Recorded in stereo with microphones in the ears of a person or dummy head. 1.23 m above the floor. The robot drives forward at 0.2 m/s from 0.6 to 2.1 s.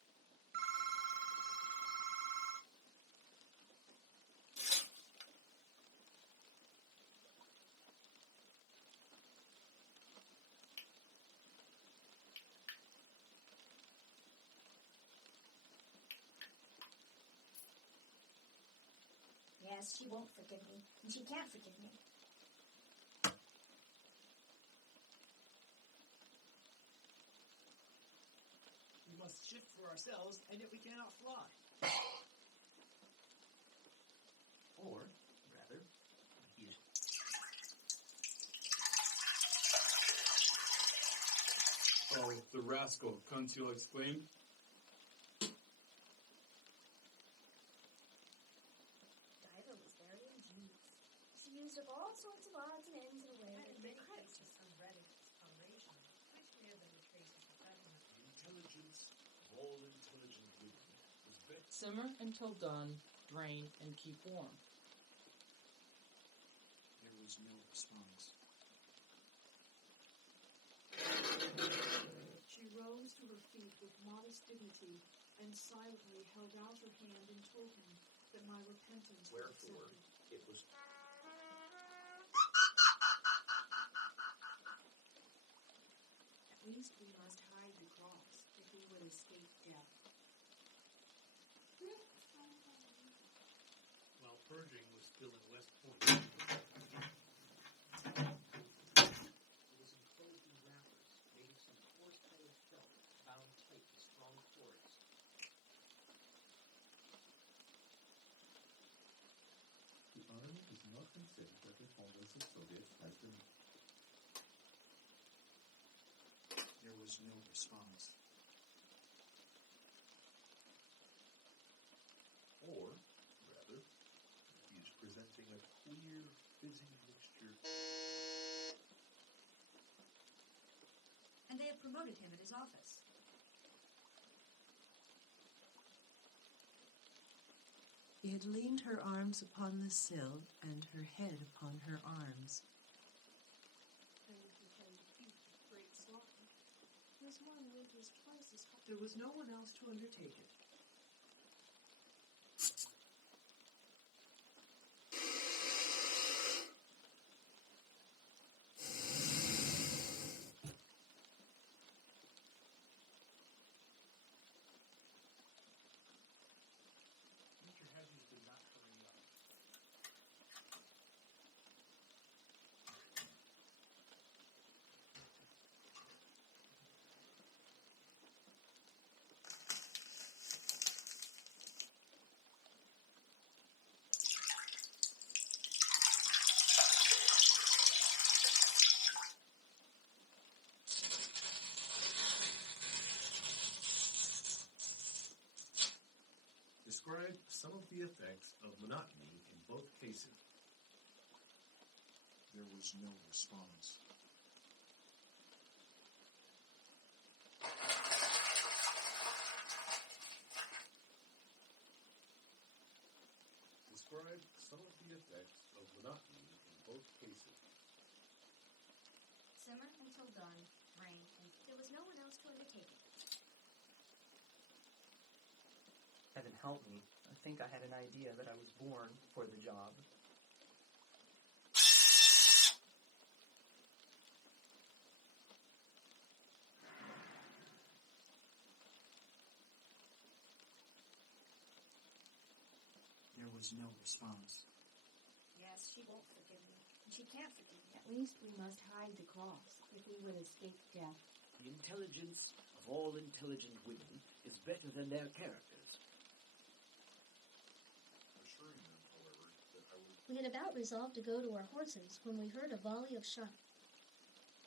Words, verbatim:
Yes, she won't forgive me, and she can't forgive me. We must shift for ourselves, and yet we cannot fly. Or, rather, use... Oh, the rascal, Conceal exclaimed. Diva was very ingenious. She used up all sorts of odds and ends in a way that many cases unread exploration, which may have been the trace of the settlement. The intelligence of all intelligent women was better. Simmer until done, drain, and keep warm. There was no response. She rose to her feet with modest dignity and silently held out her hand in token that my repentance was accepted. Wherefore, it was... At least we must hide the cross if we would escape death. While Pershing was still in West Point, it was enclosed in wrappers made of some coarse-colored felt bound tight to strong cords. The Army does not consider that the Congress of Soviets has been... There was no response. Or, rather, he is presenting a queer, fizzy mixture. And they have promoted him at his office. She had leaned her arms upon the sill and her head upon her arms. Great slaughter. This one winters twice as hot. There was no one else to undertake it. Describe some of the effects of monotony in both cases. There was no response. Describe some of the effects of monotony in both cases. Simmer until done, drain, and there was no one else to undertake it. Heaven help me, I think I had an idea that I was born for the job. There was no response. Yes, she won't forgive me, and she can't forgive me. At least we must hide the cross if we would escape death. The intelligence of all intelligent women is better than their characters. We had about resolved to go to our horses when we heard a volley of shots.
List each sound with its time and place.
0.5 s a phone ringing: 70° right (ahead or behind), 0.6 m; by 2.7 s 50° right (ahead or behind), 0.7 m
4.6 s tearing paper: 35° left (ahead or behind), 0.8 m
10.8 s cutlery clinking: 15° left (ahead or behind), 1.1 m
17.5 s a dropped coin: 60° left (ahead or behind), 1.2 m
19.6 s a woman speaking: 20° left (ahead or behind), 1.4 m
23.2 s a clap: 20° left (ahead or behind), 0.9 m
29.1 s a man speaking: 60° left (ahead or behind), 1.2 m
31.8 s breathing: 60° right (ahead or behind), 0.6 m
34.8 s a man speaking: 5° left (ahead or behind), 1.2 m
37.0 s dripping: 75° left (ahead or behind), 1.6 m
42.1 s a man speaking: 45° left (ahead or behind), 1.5 m
45.4 s a snare drum: 30° left (ahead or behind), 0.6 m
49.4 s a woman speaking: 20° right (ahead or behind), 0.8 m
53.5 s a woman speaking: 75° left (ahead or behind), 2.5 m
58.1 s a man speaking: 35° left (ahead or behind), 1.5 m
61.7 s a woman speaking: 35° right (ahead or behind), 0.6 m
67.0 s a man speaking: 50° left (ahead or behind), 0.5 m
70.9 s a sliding door: 55° left (ahead or behind), 2 m
72.5 s a woman speaking: 30° left (ahead or behind), 2 m
79.3 s a man speaking: 40° left (ahead or behind), 1.6 m
80.7 s a trumpet: 55° left (ahead or behind), 0.8 m
82.3 s a scream: 20° left (ahead or behind), 0.6 m
86.5 s a woman speaking: 60° left (ahead or behind), 1.0 m
91.8 s a child speaking: 55° left (ahead or behind), 1.5 m
94.2 s a man speaking: 45° left (ahead or behind), 1.5 m
96.0 s a door slam: 60° left (ahead or behind), 0.9 m
99.7 s a man speaking: 20° left (ahead or behind), 1.4 m
105.4 s a finger snap: 40° left (ahead or behind), 2 m
110.1 s a man speaking: 50° left (ahead or behind), 1.3 m
112.4 s a drawer: 40° left (ahead or behind), 1.5 m
116.8 s a man speaking: 75° left (ahead or behind), 2.0 m
122.6 s a man speaking: 45° left (ahead or behind), 1.0 m
127.6 s a buzzer: 30° left (ahead or behind), 1.0 m
131.5 s a woman speaking: 75° left (ahead or behind), 1.0 m
138.2 s a woman speaking: 80° left, 0.5 m
144.3 s a woman speaking: 70° left (ahead or behind), 1.4 m
148.9 s a woman speaking: 65° left (ahead or behind), 1.2 m
152.6 s writing: 50° left (ahead or behind), 0.5 m
155.1 s breathing: 55° left (ahead or behind), 0.7 m
160.6 s a thud: 45° right (ahead or behind), 1.0 m
167.6 s a man speaking: 85° left, 1.8 m
169.4 s keys jangling: 80° left, 2.5 m
174.9 s a sliding door: 30° left (ahead or behind), 2.0 m
179.4 s crumpling: 20° left (ahead or behind), 0.5 m
184.1 s dripping: 50° left (ahead or behind), 0.9 m
190.9 s tearing paper: 30° right (ahead or behind), 0.8 m
196.8 s a man speaking: 75° left (ahead or behind), 1.0 m
202.5 s a man speaking: 25° left (ahead or behind), 0.6 m
207.6 s crushing: 20° left (ahead or behind), 0.8 m
213.9 s a man speaking: 20° right (ahead or behind), 0.6 m
219.6 s a woman speaking: 65° left (ahead or behind), 2.5 m
221.7 s a woman speaking: 85° left, 0.7 m
223.1 s a camera shutter: 85° left, 0.9 m
226.3 s a woman speaking: 20° right (ahead or behind), 0.9 m
231.7 s a drill: 20° left (ahead or behind), 1.5 m
236.8 s a whoosh: 70° left (ahead or behind), 0.8 m
243.3 s a man speaking: 30° left (ahead or behind), 1.7 m
245.5 s a woman speaking: 50° left (ahead or behind), 1.4 m
247.9 s a woman speaking: 55° right (ahead or behind), 0.6 m
251.6 s a man speaking: 15° right (ahead or behind), 0.5 m
258.4 s a man speaking: 75° left (ahead or behind), 1.3 m
260.3 s a woman speaking: 10° left (ahead or behind), 0.6 m